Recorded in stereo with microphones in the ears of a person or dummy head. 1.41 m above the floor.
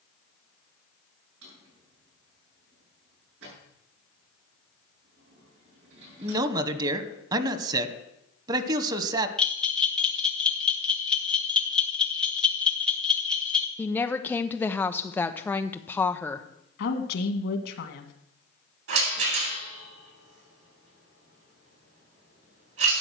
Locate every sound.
1.4 s a drawer: 70° right (ahead or behind), 8 m
6.2 s a man speaking: 25° right (ahead or behind), 1.0 m
9.4 s a bell: 5° left (ahead or behind), 1.0 m
13.8 s a woman speaking: 10° left (ahead or behind), 0.8 m
16.8 s a woman speaking: 75° left (ahead or behind), 1.7 m
18.9 s a rattle: 75° right (ahead or behind), 8.5 m